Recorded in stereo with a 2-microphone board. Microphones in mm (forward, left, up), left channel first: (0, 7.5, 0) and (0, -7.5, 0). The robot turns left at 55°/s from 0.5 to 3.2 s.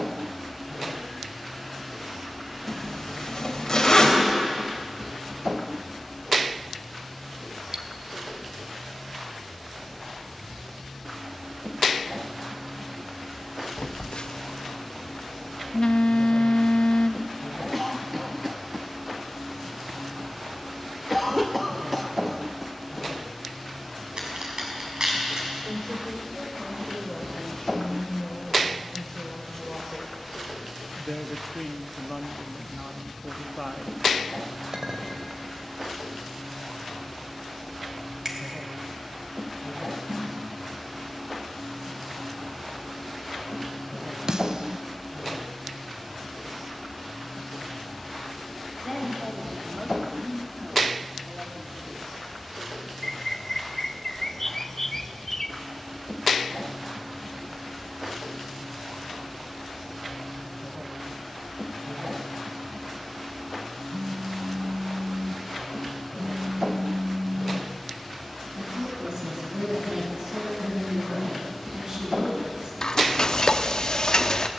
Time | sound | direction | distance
2.7 | a zipper | 15° left (ahead or behind) | 4 m
7.7 | cutlery clinking | 40° right (ahead or behind) | 1.6 m
13.8 | a phone buzzing | 70° left (ahead or behind) | 0.6 m
17.7 | a cough | centre (ahead or behind) | 0.9 m
24.2 | a crack | 60° right (ahead or behind) | 6 m
25.6 | a woman speaking | 30° left (ahead or behind) | 3 m
31.0 | a woman speaking | centre (ahead or behind) | 1.2 m
34.7 | a clink | 45° right (ahead or behind) | 2 m
38.2 | a finger snap | 35° right (ahead or behind) | 3 m
40.1 | a snare drum | 80° right | 5 m
44.3 | a snare drum | 45° right (ahead or behind) | 1.0 m
48.8 | a woman speaking | 10° right (ahead or behind) | 2 m
53.0 | a bird | 25° left (ahead or behind) | 0.6 m
63.9 | a phone buzzing | 60° right (ahead or behind) | 1.1 m
68.5 | a woman speaking | 50° right (ahead or behind) | 8 m
72.8 | frying | 45° left (ahead or behind) | 1.0 m